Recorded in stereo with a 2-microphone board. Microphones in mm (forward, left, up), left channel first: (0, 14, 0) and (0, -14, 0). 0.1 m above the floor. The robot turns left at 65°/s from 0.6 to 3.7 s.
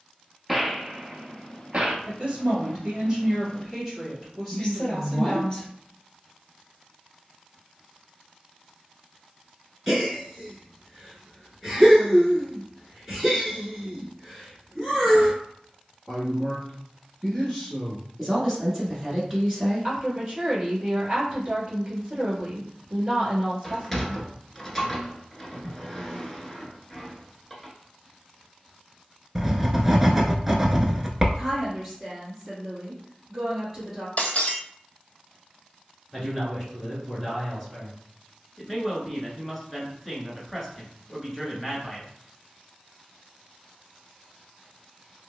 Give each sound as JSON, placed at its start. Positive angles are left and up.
{"t": 0.5, "sound": "a gunshot", "side_deg": 0, "distance_m": 0.6}
{"t": 2.1, "sound": "a woman speaking", "azimuth_deg": -65, "distance_m": 1.9}
{"t": 4.5, "sound": "a woman speaking", "side_deg": 30, "distance_m": 1.3}
{"t": 9.9, "sound": "a gasp", "side_deg": -5, "distance_m": 1.6}
{"t": 16.1, "sound": "a man speaking", "side_deg": 5, "distance_m": 1.9}
{"t": 18.2, "sound": "a man speaking", "side_deg": -10, "distance_m": 1.2}
{"t": 19.8, "sound": "a woman speaking", "side_deg": -25, "distance_m": 1.8}
{"t": 23.6, "sound": "a sliding door", "side_deg": 10, "distance_m": 0.6}
{"t": 29.4, "sound": "writing", "side_deg": -15, "distance_m": 0.5}
{"t": 31.4, "sound": "a woman speaking", "side_deg": -10, "distance_m": 1.4}
{"t": 34.2, "sound": "breaking glass", "side_deg": 55, "distance_m": 0.5}
{"t": 36.1, "sound": "a man speaking", "side_deg": 5, "distance_m": 1.6}
{"t": 38.6, "sound": "a man speaking", "side_deg": 10, "distance_m": 1.1}